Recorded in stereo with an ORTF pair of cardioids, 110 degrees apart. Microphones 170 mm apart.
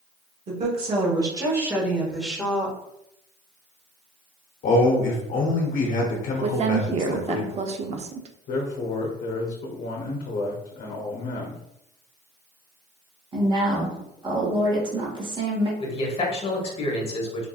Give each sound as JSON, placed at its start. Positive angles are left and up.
{"t": 0.5, "sound": "a woman speaking", "azimuth_deg": -45, "distance_m": 1.1}
{"t": 4.6, "sound": "a man speaking", "azimuth_deg": 55, "distance_m": 0.8}
{"t": 6.4, "sound": "a woman speaking", "azimuth_deg": -40, "distance_m": 0.7}
{"t": 8.5, "sound": "a man speaking", "azimuth_deg": 60, "distance_m": 0.8}
{"t": 13.3, "sound": "a woman speaking", "azimuth_deg": -30, "distance_m": 1.5}
{"t": 15.8, "sound": "a man speaking", "azimuth_deg": 35, "distance_m": 1.1}